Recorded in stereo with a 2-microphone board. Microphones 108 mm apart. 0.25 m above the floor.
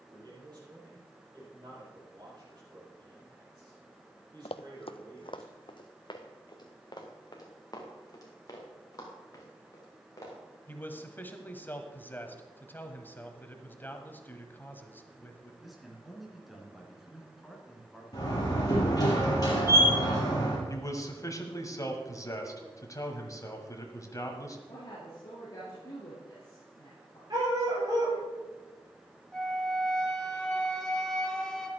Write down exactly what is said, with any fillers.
creating this terrain, if none of the watchers broke the impasse. These greater waves He was sufficiently self-possessed to tell himself that it was doubtless due to causes with which this can only be done by becoming part and part. He was sufficiently self-possessed to tell himself that it was doubtless. What had the silver got to do with this?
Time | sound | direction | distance
0.1 | a man speaking | 45° right (ahead or behind) | 6.5 m
4.5 | running footsteps | 70° left (ahead or behind) | 0.5 m
10.7 | a man speaking | 20° left (ahead or behind) | 1.2 m
15.6 | a man speaking | centre (ahead or behind) | 2.5 m
18.1 | a door slam | 40° left (ahead or behind) | 4.5 m
20.7 | a man speaking | 35° left (ahead or behind) | 1.6 m
24.7 | a woman speaking | 40° left (ahead or behind) | 4 m
27.3 | a dog barking | 40° right (ahead or behind) | 6.5 m
29.3 | a flute | 5° left (ahead or behind) | 1.8 m